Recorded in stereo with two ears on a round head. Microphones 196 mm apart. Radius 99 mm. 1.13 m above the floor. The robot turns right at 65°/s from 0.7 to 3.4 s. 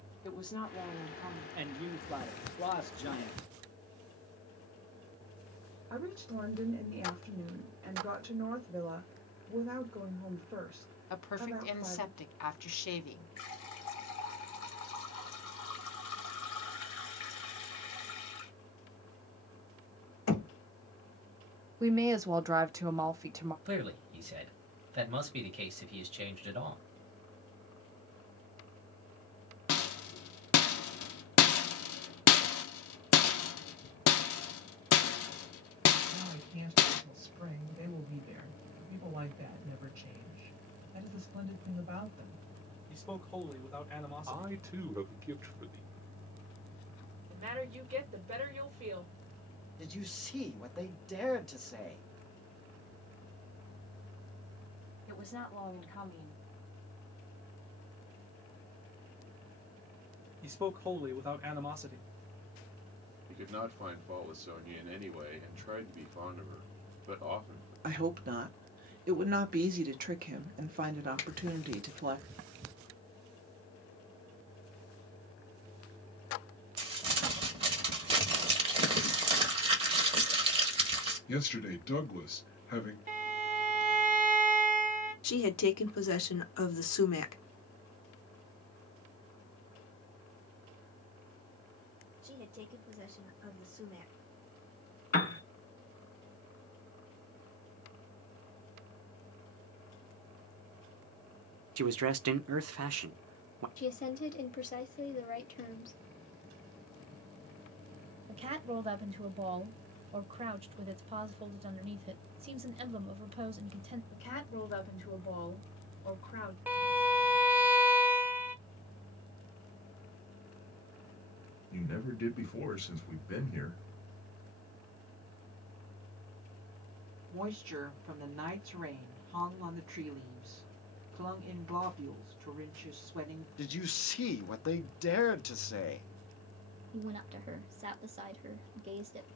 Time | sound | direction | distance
0.2 | a woman speaking | 160° left | 1.1 m
1.6 | a man speaking | 45° right | 0.5 m
5.9 | a woman speaking | 15° right (ahead or behind) | 1.2 m
11.1 | a woman speaking | 85° left | 0.6 m
13.4 | a running tap | 70° left (ahead or behind) | 0.9 m
20.3 | knocking | 70° left (ahead or behind) | 1.0 m
21.8 | a woman speaking | 15° right (ahead or behind) | 0.5 m
23.6 | a man speaking | 30° right (ahead or behind) | 1.6 m
29.7 | a rattle | 75° left (ahead or behind) | 0.5 m
36.1 | a woman speaking | 35° right (ahead or behind) | 1.5 m
42.9 | a man speaking | 5° left (ahead or behind) | 1.1 m
44.3 | a man speaking | 15° right (ahead or behind) | 0.6 m
47.3 | a woman speaking | 30° right (ahead or behind) | 1.3 m
49.8 | a man speaking | centre (ahead or behind) | 0.9 m
55.1 | a woman speaking | 30° left (ahead or behind) | 1.3 m
60.4 | a man speaking | 10° right (ahead or behind) | 0.7 m
63.3 | a man speaking | 30° right (ahead or behind) | 1.1 m
67.8 | a woman speaking | 40° right (ahead or behind) | 0.7 m
71.2 | a finger snap | 50° left (ahead or behind) | 1.4 m
76.8 | crumpling | 25° right (ahead or behind) | 0.9 m
81.3 | a man speaking | 45° left (ahead or behind) | 1.5 m
83.1 | a violin | 35° right (ahead or behind) | 0.9 m
85.2 | a woman speaking | 90° left | 0.7 m
92.2 | a woman speaking | 15° right (ahead or behind) | 1.2 m
95.1 | a piano | 40° left (ahead or behind) | 1.8 m
101.8 | a man speaking | 75° right (ahead or behind) | 0.5 m
103.8 | a woman speaking | 35° left (ahead or behind) | 0.8 m
108.3 | a woman speaking | 25° right (ahead or behind) | 0.5 m
114.1 | a woman speaking | 40° left (ahead or behind) | 1.3 m
116.7 | a violin | 10° right (ahead or behind) | 0.5 m
121.7 | a man speaking | 50° left (ahead or behind) | 1.5 m
127.3 | a woman speaking | 60° right (ahead or behind) | 0.9 m
133.6 | a man speaking | 60° left (ahead or behind) | 0.5 m
136.9 | a woman speaking | 30° right (ahead or behind) | 0.6 m